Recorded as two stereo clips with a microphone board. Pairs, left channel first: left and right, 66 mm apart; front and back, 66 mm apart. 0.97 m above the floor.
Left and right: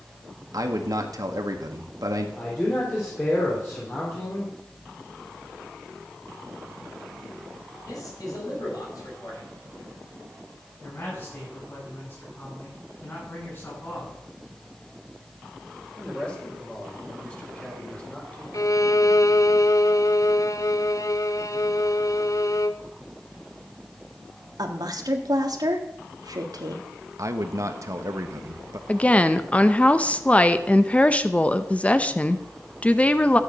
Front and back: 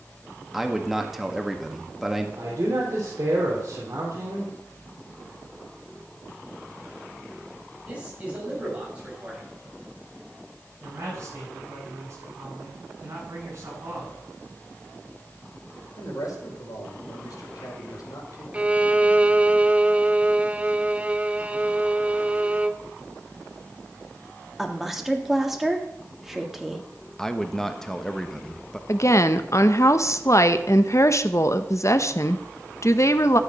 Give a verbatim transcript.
I would not tell everybody, but I... I do not despair of surmounting... This is a LibriVox recording. Your Majesty, replied the minister calmly, do not bring yourself off. And the rest of the law, when Mister Cabby was not too... A mustard plaster? shrieked he. I would not tell everybody, but... Again, on how slight and perishable a possession do they rely...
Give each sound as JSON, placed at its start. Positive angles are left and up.
{"t": 0.5, "sound": "a man speaking", "azimuth_deg": -95, "distance_m": 1.6}
{"t": 2.4, "sound": "a man speaking", "azimuth_deg": 140, "distance_m": 3.5}
{"t": 7.8, "sound": "a man speaking", "azimuth_deg": 110, "distance_m": 7.0}
{"t": 10.8, "sound": "a man speaking", "azimuth_deg": 145, "distance_m": 9.0}
{"t": 16.0, "sound": "a man speaking", "azimuth_deg": 20, "distance_m": 4.5}
{"t": 18.5, "sound": "a violin", "azimuth_deg": 110, "distance_m": 0.5}
{"t": 24.6, "sound": "a woman speaking", "azimuth_deg": -95, "distance_m": 1.5}
{"t": 27.2, "sound": "a man speaking", "azimuth_deg": -80, "distance_m": 1.2}
{"t": 28.9, "sound": "a woman speaking", "azimuth_deg": 20, "distance_m": 0.7}